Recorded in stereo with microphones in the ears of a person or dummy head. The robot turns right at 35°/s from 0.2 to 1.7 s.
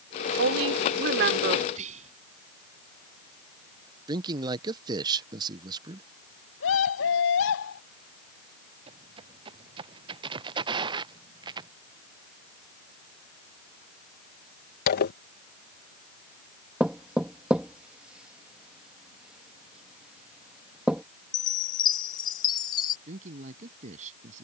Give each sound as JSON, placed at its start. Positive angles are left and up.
{"t": 0.4, "sound": "a woman speaking", "azimuth_deg": -90}
{"t": 1.7, "sound": "whispering", "side_deg": -40}
{"t": 4.1, "sound": "a man speaking", "side_deg": -25}
{"t": 6.6, "sound": "a scream", "side_deg": 75}
{"t": 8.9, "sound": "footsteps", "side_deg": -35}
{"t": 14.9, "sound": "a zipper", "side_deg": 55}
{"t": 16.8, "sound": "knocking", "side_deg": -5}
{"t": 21.3, "sound": "a chime", "side_deg": 25}
{"t": 23.1, "sound": "a man speaking", "side_deg": -40}